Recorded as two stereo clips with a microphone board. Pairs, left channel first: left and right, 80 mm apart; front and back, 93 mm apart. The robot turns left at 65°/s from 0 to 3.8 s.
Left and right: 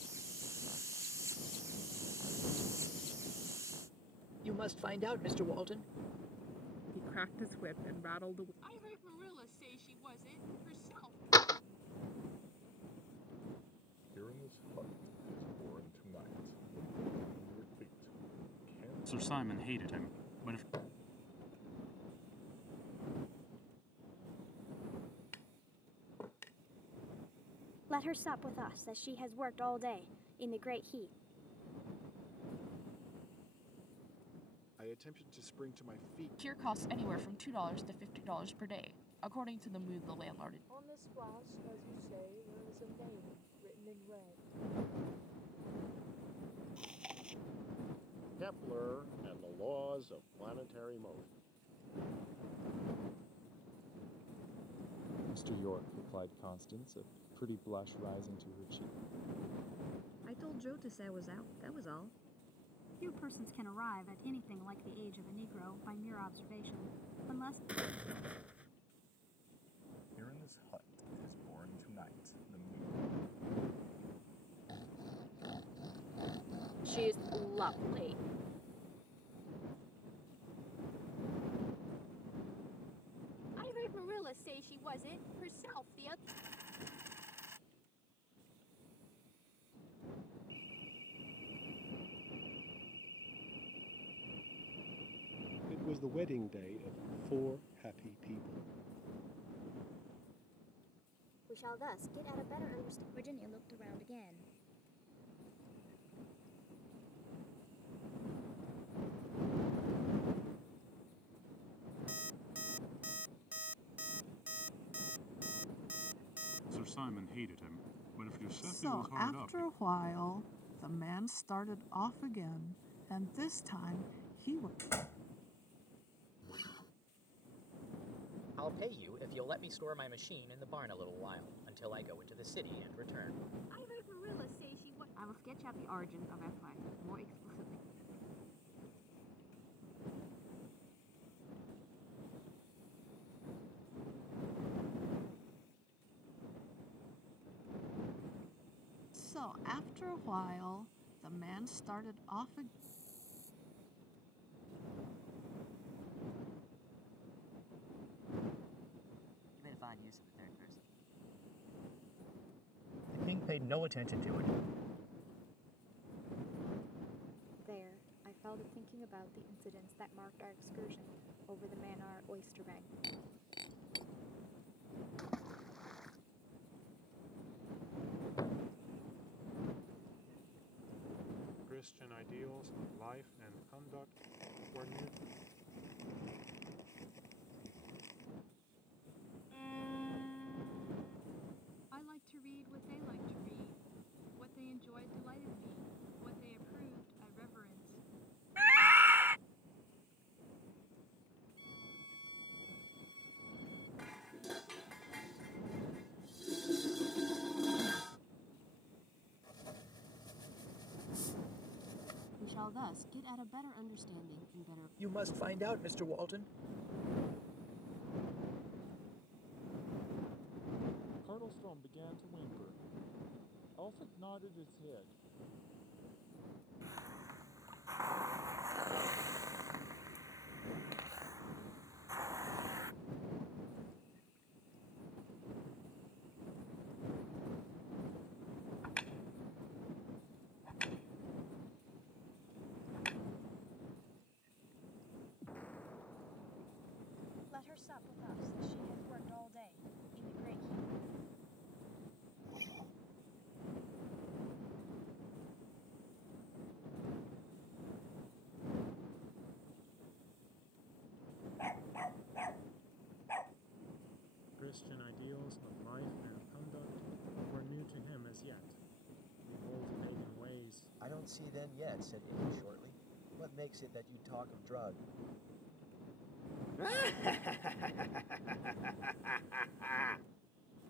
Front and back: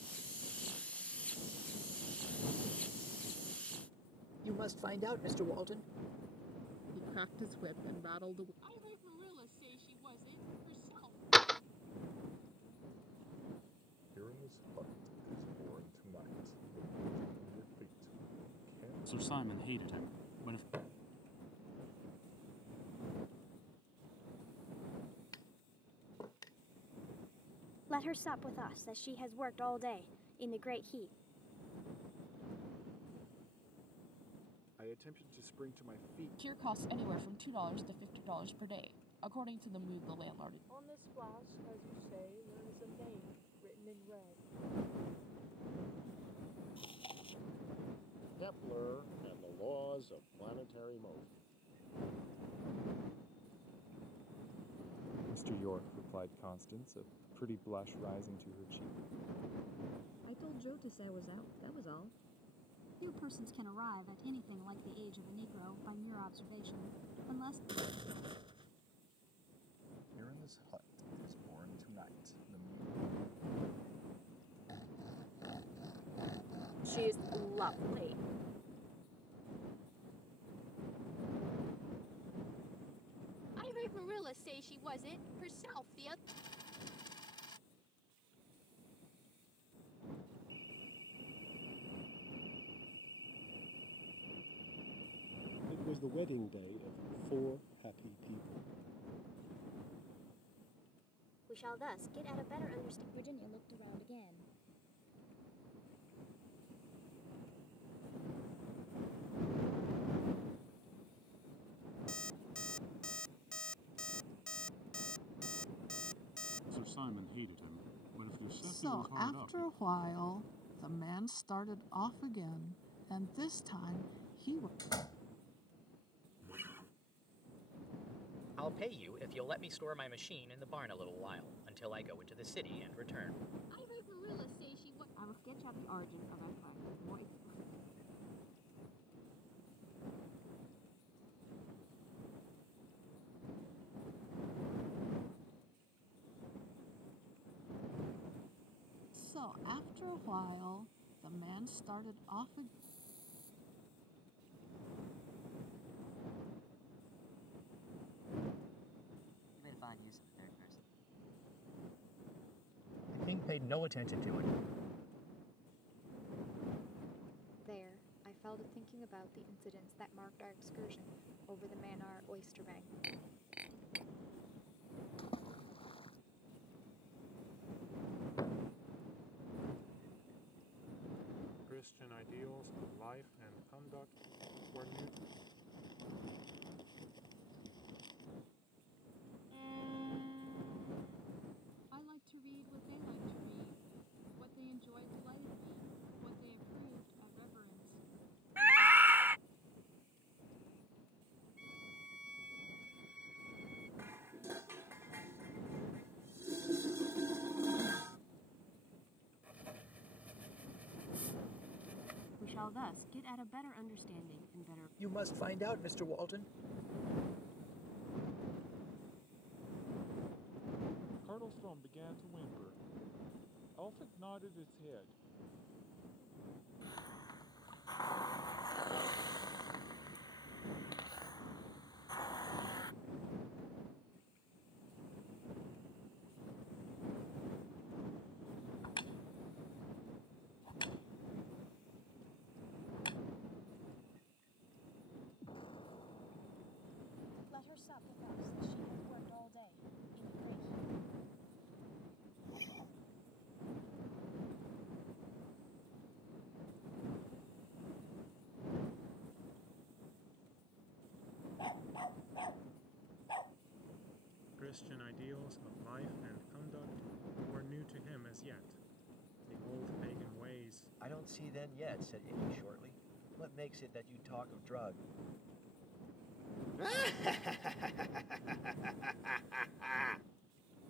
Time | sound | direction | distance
4.4 | a man speaking | 165° right | ?
7.0 | a woman speaking | 155° left | ?
8.6 | a woman speaking | 175° left | ?
11.3 | a door slam | 85° left | ?
14.2 | a man speaking | 150° left | ?
19.1 | a man speaking | 5° left | ?
20.7 | a thud | 115° left | ?
25.3 | tapping | 35° left | ?
27.9 | a woman speaking | 55° right | ?
34.8 | a man speaking | 170° right | ?
36.4 | a woman speaking | 175° right | ?
40.7 | a woman speaking | 115° right | ?
46.8 | chewing | 15° right | ?
48.4 | a man speaking | 15° right | ?
55.3 | a man speaking | 65° left | ?
60.3 | a woman speaking | straight ahead | ?
63.0 | a woman speaking | 155° left | ?
67.7 | an explosion | 165° right | ?
70.2 | a man speaking | 140° left | ?
74.7 | sawing | 55° left | ?
76.8 | a woman speaking | 150° right | ?
83.6 | a woman speaking | 85° left | ?
86.3 | a dropped coin | 35° right | ?
90.5 | an alarm | 45° left | ?
95.7 | a man speaking | 15° right | ?
101.5 | a woman speaking | 80° left | ?
103.1 | a woman speaking | straight ahead | ?
112.1 | an alarm clock | 65° right | ?
116.7 | a man speaking | 175° right | ?
118.6 | a woman speaking | 35° left | ?
124.8 | a door slam | 35° left | ?
126.4 | a guitar | 115° left | ?
128.6 | a man speaking | 95° right | ?
133.7 | a woman speaking | 30° left | ?
135.2 | a woman speaking | 5° right | ?
149.1 | a woman speaking | 170° right | ?
152.8 | a hiss | 45° right | ?
159.6 | a man speaking | 45° right | ?
163.1 | a man speaking | 45° right | ?
167.6 | a woman speaking | 75° right | ?
173.0 | breaking glass | 105° left | ?
175.2 | a splash | 5° left | ?
178.4 | a thud | 50° left | ?
181.7 | a man speaking | 30° right | ?
184.2 | crumpling | 35° left | ?
189.5 | a violin | 160° left | ?
191.9 | a woman speaking | 165° left | ?
198.6 | a scream | 130° right | ?
201.6 | a violin | 100° left | ?
204.0 | dishes clattering | 175° right | ?
209.4 | writing | 105° left | ?
212.4 | a woman speaking | 75° right | ?
215.0 | a man speaking | 50° right | ?
221.2 | a man speaking | 80° left | ?
226.8 | a hiss | 45° right | ?
238.8 | a crack | 15° left | ?
245.4 | an explosion | 20° left | ?
247.5 | a woman speaking | 10° right | ?
252.4 | a guitar | 50° right | ?
261.6 | a dog barking | 30° left | ?
264.6 | a man speaking | 95° left | ?
271.0 | a man speaking | 75° right | ?
276.8 | laughter | 85° left | ?